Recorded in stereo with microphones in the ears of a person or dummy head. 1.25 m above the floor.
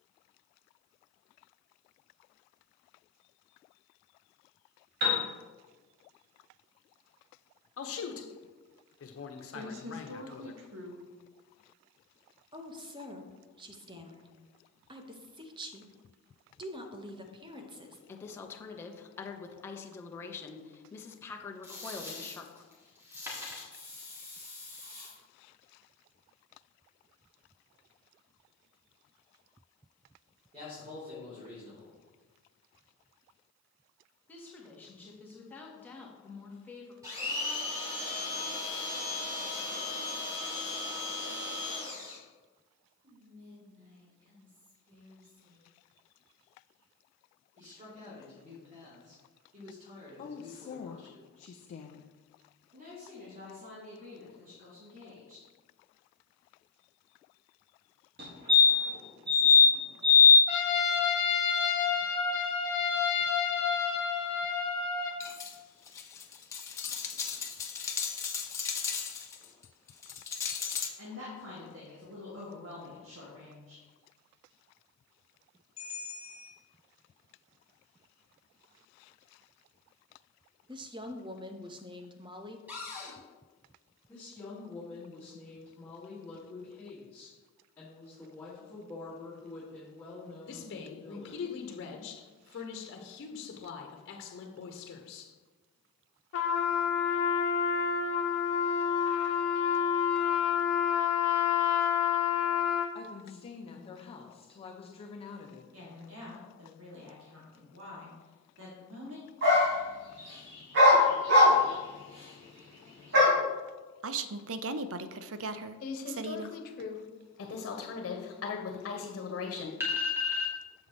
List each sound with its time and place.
5.0 s a piano: 45° right (ahead or behind), 1.4 m
7.8 s a man speaking: 70° left (ahead or behind), 1.1 m
9.5 s a woman speaking: 80° right, 1.1 m
12.5 s a woman speaking: 25° right (ahead or behind), 1.0 m
18.1 s a woman speaking: 20° left (ahead or behind), 1.0 m
21.6 s a dropped coin: 15° right (ahead or behind), 1.4 m
23.7 s a hiss: 40° right (ahead or behind), 2 m
30.5 s a man speaking: 35° right (ahead or behind), 3 m
34.3 s a woman speaking: 5° left (ahead or behind), 1.5 m
37.0 s a blender: 15° right (ahead or behind), 3.5 m
43.0 s whispering: 45° right (ahead or behind), 3 m
47.6 s a man speaking: 40° right (ahead or behind), 3 m
50.2 s a woman speaking: 40° left (ahead or behind), 0.6 m
52.7 s a woman speaking: 50° right (ahead or behind), 3 m
58.2 s a fire alarm: 45° right (ahead or behind), 1.9 m
60.5 s a trumpet: 15° left (ahead or behind), 3.5 m
65.2 s cutlery clinking: 20° left (ahead or behind), 1.0 m
71.0 s a woman speaking: 75° right (ahead or behind), 2 m
75.8 s a bell: 30° left (ahead or behind), 2.5 m
80.7 s a woman speaking: 25° right (ahead or behind), 0.5 m
82.7 s a cupboard door: 15° right (ahead or behind), 2.5 m
84.1 s a woman speaking: 15° left (ahead or behind), 2.0 m
90.5 s a woman speaking: 70° left (ahead or behind), 1.2 m
96.3 s a trumpet: 80° left, 1.1 m
103.0 s a woman speaking: 30° left (ahead or behind), 1.2 m
105.7 s a woman speaking: 85° right, 2.5 m
109.4 s a dog barking: 70° right (ahead or behind), 3 m
114.0 s a woman speaking: 80° right, 0.5 m
115.8 s a woman speaking: 60° left (ahead or behind), 1.3 m
117.4 s a woman speaking: 65° left (ahead or behind), 1.3 m
119.8 s an alarm: 10° right (ahead or behind), 1.3 m